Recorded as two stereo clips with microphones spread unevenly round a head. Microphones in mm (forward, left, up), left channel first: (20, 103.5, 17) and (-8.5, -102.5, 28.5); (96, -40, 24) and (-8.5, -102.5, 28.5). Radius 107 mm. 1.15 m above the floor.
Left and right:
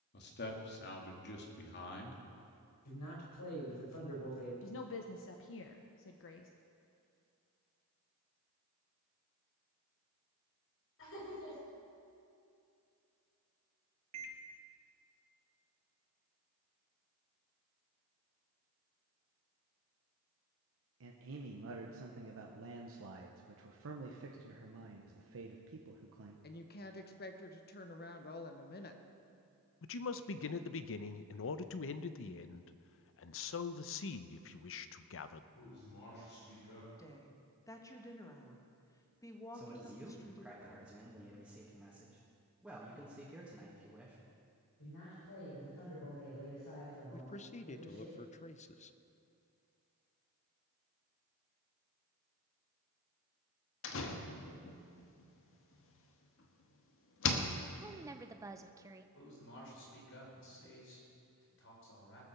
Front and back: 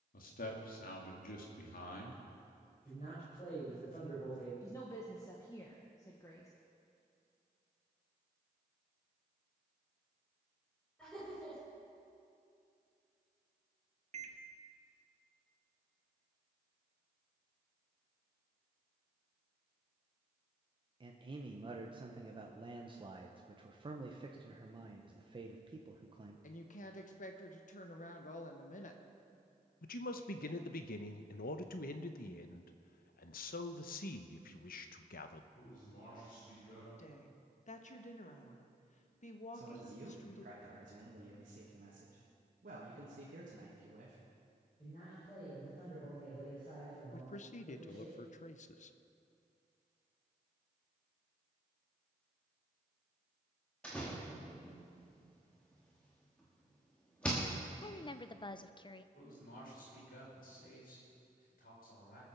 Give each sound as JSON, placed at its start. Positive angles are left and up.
{"t": 0.1, "sound": "a man speaking", "azimuth_deg": 40, "distance_m": 2.0}
{"t": 2.9, "sound": "a man speaking", "azimuth_deg": 95, "distance_m": 4.5}
{"t": 4.6, "sound": "a woman speaking", "azimuth_deg": 100, "distance_m": 0.8}
{"t": 11.0, "sound": "laughter", "azimuth_deg": 115, "distance_m": 6.0}
{"t": 14.1, "sound": "a microwave", "azimuth_deg": -115, "distance_m": 1.2}
{"t": 21.0, "sound": "a man speaking", "azimuth_deg": -100, "distance_m": 1.1}
{"t": 26.4, "sound": "a woman speaking", "azimuth_deg": 40, "distance_m": 1.0}
{"t": 29.8, "sound": "a man speaking", "azimuth_deg": 50, "distance_m": 0.6}
{"t": 35.5, "sound": "a man speaking", "azimuth_deg": 70, "distance_m": 5.0}
{"t": 37.0, "sound": "a woman speaking", "azimuth_deg": 5, "distance_m": 1.5}
{"t": 39.5, "sound": "a man speaking", "azimuth_deg": 175, "distance_m": 1.8}
{"t": 44.8, "sound": "a man speaking", "azimuth_deg": 95, "distance_m": 5.5}
{"t": 47.1, "sound": "a man speaking", "azimuth_deg": 30, "distance_m": 0.6}
{"t": 53.8, "sound": "a door slam", "azimuth_deg": 115, "distance_m": 1.2}
{"t": 57.8, "sound": "a woman speaking", "azimuth_deg": -20, "distance_m": 0.5}
{"t": 59.1, "sound": "a man speaking", "azimuth_deg": 50, "distance_m": 4.5}